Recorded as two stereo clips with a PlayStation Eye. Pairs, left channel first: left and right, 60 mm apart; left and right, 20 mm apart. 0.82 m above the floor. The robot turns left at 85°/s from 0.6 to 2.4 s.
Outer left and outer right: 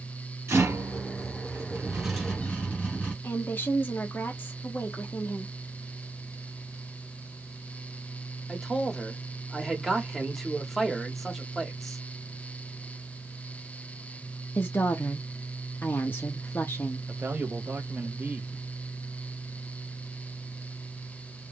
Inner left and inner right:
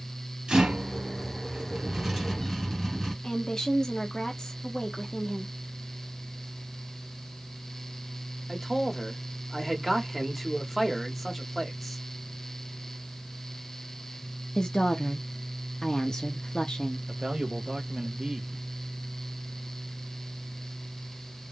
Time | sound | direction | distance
0.5 | a rattle | 50° right | 1.8 m
3.2 | a woman speaking | 30° left (ahead or behind) | 1.0 m
8.5 | a man speaking | 5° left (ahead or behind) | 1.6 m
14.6 | a woman speaking | 30° left (ahead or behind) | 0.7 m
17.1 | a man speaking | 30° right (ahead or behind) | 0.7 m